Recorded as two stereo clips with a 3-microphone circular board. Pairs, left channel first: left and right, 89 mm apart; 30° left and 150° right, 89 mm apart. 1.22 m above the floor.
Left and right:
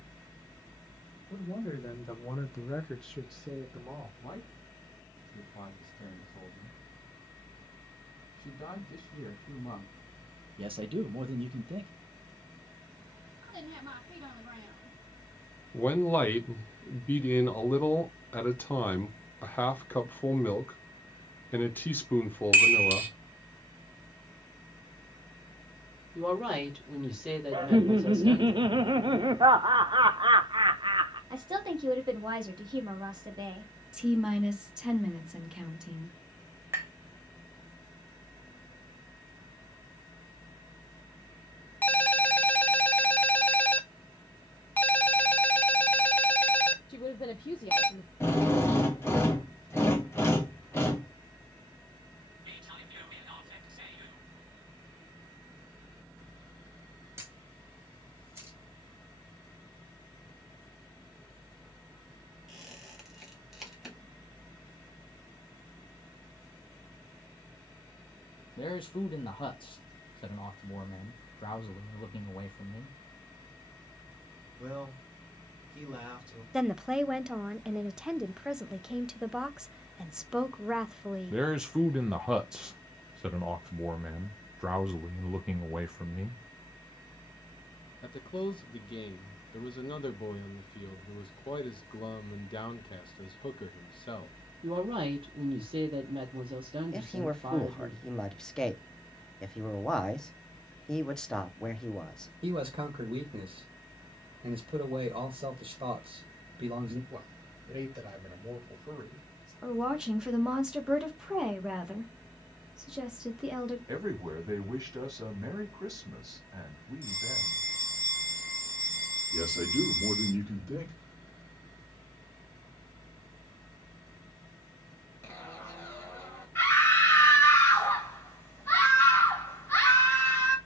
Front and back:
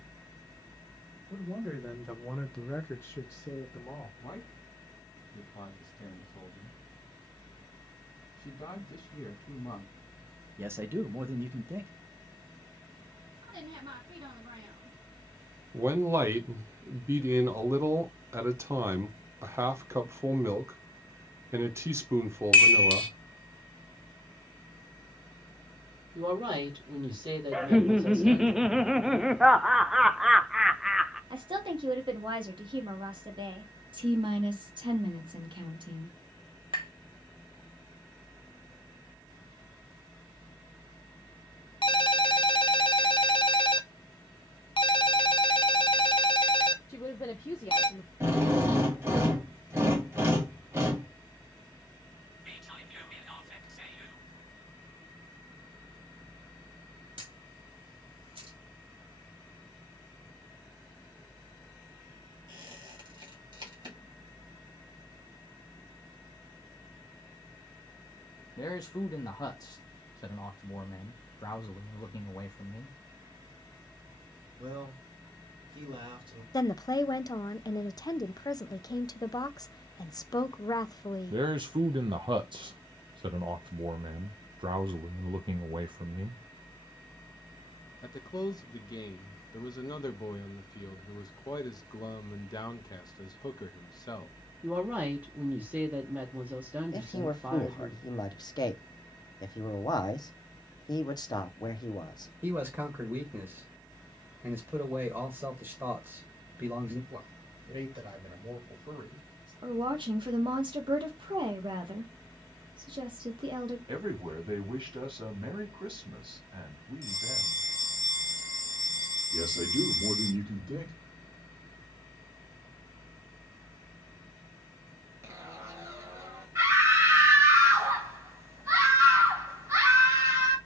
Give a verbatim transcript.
What wonder, then, that one of the records should say at the mall. Mike, replied the staring soldier. She died this year, two months. Yes, I do, more than you can think. I didn't have my feet on the ground. When light, beat in a little at a time a half cupful milk and a teaspoonful vanilla. You are right when you say that mammals are scientific. I still think you would have been wiser to humor Rasta Bey. T minus ten minutes and counting. She would have been a Puseyite. There is food in the huts, said an Octomore man, drowsily looking away from me. Well, he laughed. And... Then the play went on, and an attendant presently came to the box and spoke wrathfully. There is food in the huts, said an Octomore man, drowsily looking away from me. At the close of the game, there was another boy on the field who was quite as glum and downcast as Hooker himself. You are right when you say that Mademoiselle Stangerson... If he were foolhardy, he might escape. If he were wise, he would stop where he was. He who has conquered weakness and has put away all selfish thoughts belongs in... Well, it ain't that I'm an immortal furry. Or watching for the monster bird of prey, rather, suggested the elder... Everywhere they wished us a Merry Christmas, and we them. Yes, I do, more than you can think.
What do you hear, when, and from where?
1.3 s a man speaking: 135° left, 1.9 m; by 4.1 s 30° right, 1.5 m
4.2 s a man speaking: 65° left, 1.8 m
10.6 s a man speaking: 85° right, 0.8 m
13.4 s a woman speaking: 130° right, 2.5 m
15.7 s a man speaking: 155° left, 0.9 m
22.5 s a chime: 40° right, 0.8 m
26.1 s a woman speaking: 170° right, 2.5 m
27.5 s laughter: 65° right, 0.6 m
31.3 s a woman speaking: 125° right, 1.4 m
33.9 s a woman speaking: 170° right, 1.2 m
36.7 s tapping: 150° right, 1.3 m
41.8 s a ringtone: 20° left, 0.6 m
46.9 s a woman speaking: 80° left, 0.6 m
48.2 s a drill: 155° left, 2.5 m
52.5 s whispering: 60° right, 0.9 m
57.2 s a camera shutter: 150° right, 1.8 m
62.5 s a squeak: 175° right, 2 m
68.6 s a man speaking: 70° left, 1.0 m
74.6 s a man speaking: 165° right, 2.5 m
76.5 s a woman speaking: 10° right, 0.6 m
81.3 s a man speaking: 175° right, 0.6 m
88.0 s a man speaking: 70° left, 0.8 m
94.6 s a woman speaking: 80° right, 1.0 m
96.9 s a man speaking: 10° left, 0.9 m
102.4 s a man speaking: 85° right, 1.3 m
107.1 s a man speaking: 140° right, 2.5 m
109.6 s a woman speaking: 175° right, 1.0 m
113.9 s a man speaking: 135° right, 2.5 m
117.0 s a bell: 135° right, 1.1 m
119.3 s a man speaking: 150° right, 2.5 m
125.2 s a zipper: 155° left, 2.5 m
126.5 s a scream: 155° left, 2.5 m